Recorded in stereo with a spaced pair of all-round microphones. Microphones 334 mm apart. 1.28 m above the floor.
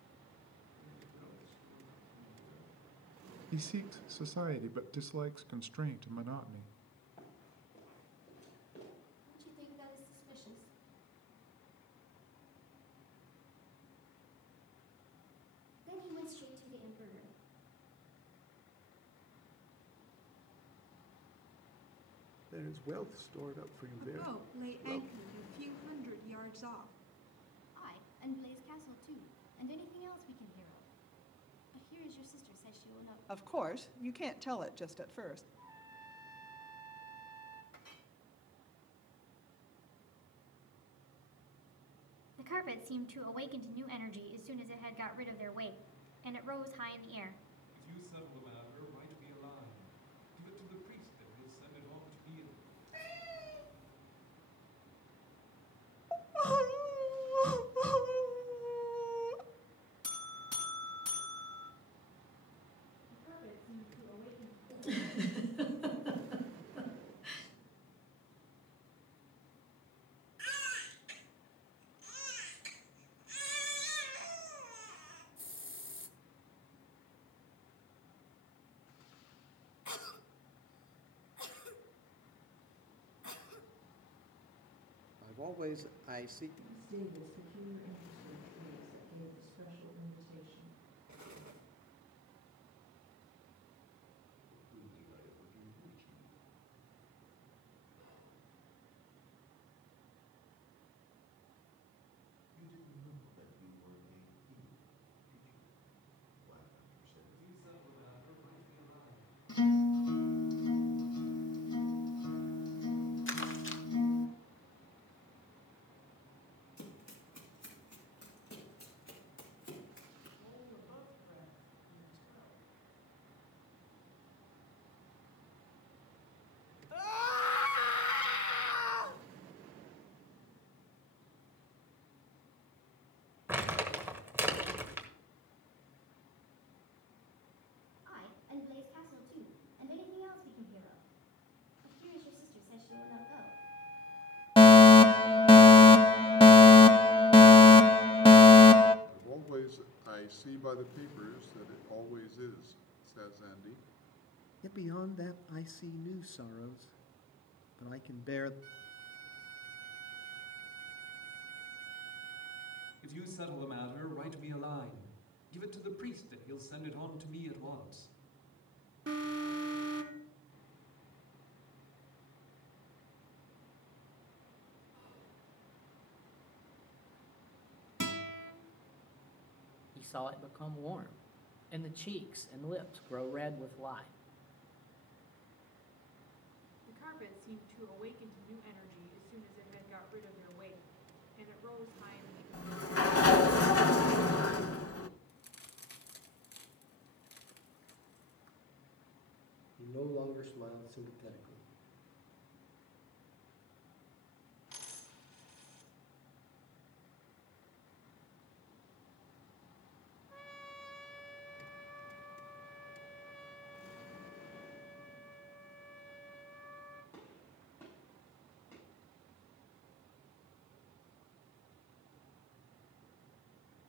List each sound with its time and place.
0.8 s a man speaking: 70° right (ahead or behind), 6.5 m
3.5 s a man speaking: 55° right (ahead or behind), 0.5 m
7.2 s running footsteps: 25° left (ahead or behind), 6.5 m; by 8.9 s 20° left (ahead or behind), 7.5 m
9.2 s a woman speaking: 10° right (ahead or behind), 5 m
15.9 s a woman speaking: 35° right (ahead or behind), 4 m
22.5 s a man speaking: 10° right (ahead or behind), 0.7 m
24.0 s a woman speaking: 50° right (ahead or behind), 1.1 m
27.8 s a woman speaking: 85° left, 1.3 m
33.3 s a woman speaking: centre (ahead or behind), 0.5 m
35.6 s a trumpet: 10° right (ahead or behind), 1.1 m
37.7 s a clink: 75° left (ahead or behind), 2 m
42.4 s a woman speaking: 70° right (ahead or behind), 1.0 m
47.7 s a man speaking: 85° right, 4 m
52.6 s a cat meowing: 20° right (ahead or behind), 7.5 m
56.1 s crying: 5° left (ahead or behind), 0.6 m
60.0 s a buzzer: 50° right (ahead or behind), 2.5 m
63.1 s a woman speaking: 25° left (ahead or behind), 6 m
64.7 s a giggle: centre (ahead or behind), 4.5 m
70.4 s a baby crying: 40° right (ahead or behind), 3 m
75.4 s a hiss: 35° left (ahead or behind), 0.8 m
79.8 s a cough: 60° left (ahead or behind), 1.2 m
85.2 s a man speaking: 25° right (ahead or behind), 0.6 m
86.6 s a woman speaking: 55° right (ahead or behind), 5 m
91.1 s an explosion: 55° right (ahead or behind), 1.7 m
94.5 s a man speaking: 30° right (ahead or behind), 7 m
98.0 s whispering: 45° right (ahead or behind), 7.5 m
102.5 s a man speaking: 45° right (ahead or behind), 2.5 m
107.3 s a man speaking: 60° right (ahead or behind), 4.5 m
109.5 s a guitar: 65° left (ahead or behind), 2.5 m
113.3 s crumpling: 35° left (ahead or behind), 1.3 m
116.8 s running footsteps: 55° left (ahead or behind), 2.5 m; by 120.3 s 30° left (ahead or behind), 4 m
120.4 s a woman speaking: 70° left (ahead or behind), 3 m
126.9 s a scream: 60° left (ahead or behind), 0.6 m
133.5 s crumpling: 5° right (ahead or behind), 1.5 m
138.1 s a woman speaking: 80° right, 1.7 m
142.9 s a flute: 40° right (ahead or behind), 3 m
144.6 s a fire alarm: 15° left (ahead or behind), 0.8 m
149.1 s a man speaking: 45° left (ahead or behind), 0.9 m
154.6 s a man speaking: 40° left (ahead or behind), 0.5 m
158.6 s a violin: 70° right (ahead or behind), 1.9 m
163.0 s a man speaking: 75° left (ahead or behind), 2.5 m
169.1 s an alarm: 45° right (ahead or behind), 1.2 m
174.9 s whispering: 50° right (ahead or behind), 6.5 m
178.0 s a guitar: 65° right (ahead or behind), 1.6 m
179.9 s a man speaking: 5° left (ahead or behind), 0.8 m
186.9 s a woman speaking: 55° right (ahead or behind), 1.8 m
192.5 s a sliding door: 45° left (ahead or behind), 0.5 m
195.3 s a crack: 30° left (ahead or behind), 1.2 m
199.8 s a man speaking: 50° left (ahead or behind), 3 m
204.7 s a dropped coin: 80° left, 4 m
210.3 s a trumpet: centre (ahead or behind), 1.2 m
217.1 s a gunshot: 5° left (ahead or behind), 7.5 m